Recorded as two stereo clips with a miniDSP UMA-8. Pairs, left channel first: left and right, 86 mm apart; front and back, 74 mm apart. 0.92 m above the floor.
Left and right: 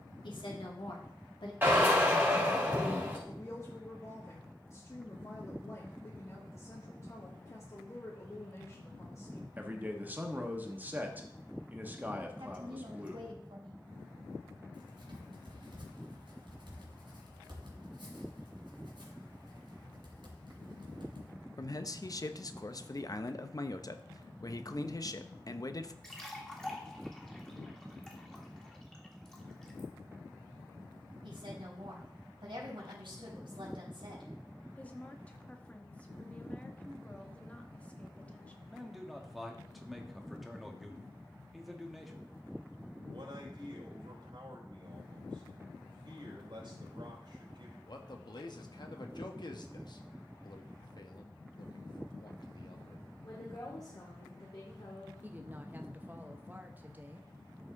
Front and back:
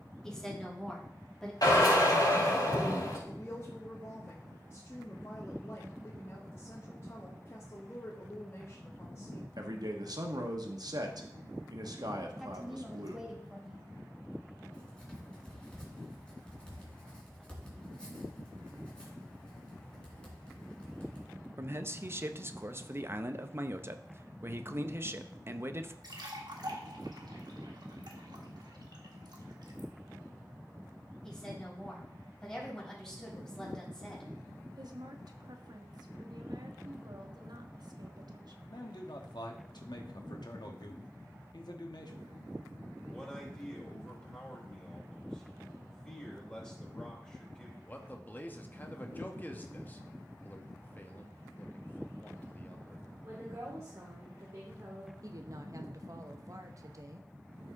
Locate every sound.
0.2 s a woman speaking: 80° left, 1.8 m
1.6 s a drill: 25° right, 3.5 m
3.3 s a woman speaking: 45° left, 1.2 m
9.6 s a man speaking: 160° right, 1.1 m
12.4 s a woman speaking: 95° right, 2.5 m
14.7 s writing: 80° right, 2.5 m
21.6 s a man speaking: 130° left, 0.6 m
26.0 s a splash: 175° left, 1.6 m
31.2 s a woman speaking: 80° right, 4 m
34.8 s a woman speaking: 165° left, 1.1 m
38.6 s a man speaking: straight ahead, 1.2 m
43.1 s a man speaking: 75° right, 4 m
47.8 s a man speaking: 60° left, 1.0 m
53.2 s a woman speaking: 130° left, 2.5 m
55.2 s a woman speaking: 155° right, 0.9 m